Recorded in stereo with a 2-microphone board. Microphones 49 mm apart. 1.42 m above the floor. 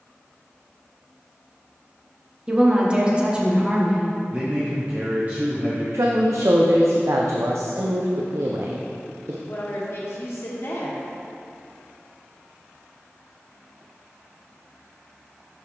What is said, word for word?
He will not dare to touch me or harm me. Shrugging his shoulders, he bowed to us and moved quickly away. It Whatever makes you sit there?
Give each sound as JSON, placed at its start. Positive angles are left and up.
{"t": 2.5, "sound": "a woman speaking", "side_deg": -20, "distance_m": 1.1}
{"t": 4.3, "sound": "a man speaking", "side_deg": -35, "distance_m": 0.8}
{"t": 5.9, "sound": "a woman speaking", "side_deg": -75, "distance_m": 0.5}
{"t": 9.5, "sound": "a woman speaking", "side_deg": 60, "distance_m": 1.3}